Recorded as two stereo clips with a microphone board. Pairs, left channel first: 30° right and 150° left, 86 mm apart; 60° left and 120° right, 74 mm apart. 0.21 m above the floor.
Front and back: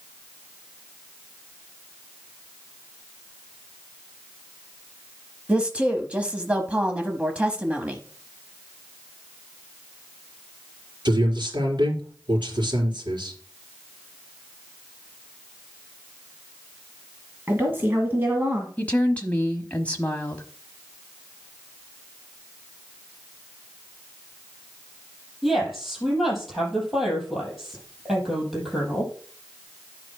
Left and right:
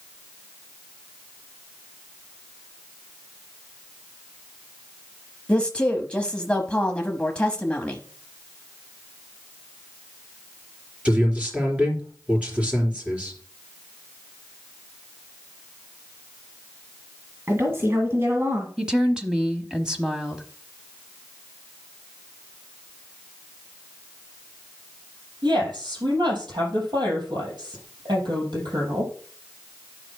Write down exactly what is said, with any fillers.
This too, just as though Paul never bore testimony. To the understanding or to the senses? I don't see how we can get along. He turned to me and smiled. Yes, we must have the fireflies, echoed the colonel.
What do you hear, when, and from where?
5.5 s a woman speaking: 100° left, 1.0 m
11.1 s a man speaking: 170° left, 3.5 m
17.5 s a woman speaking: 155° right, 1.7 m
18.8 s a woman speaking: 55° right, 1.0 m
25.4 s a woman speaking: 120° right, 5.5 m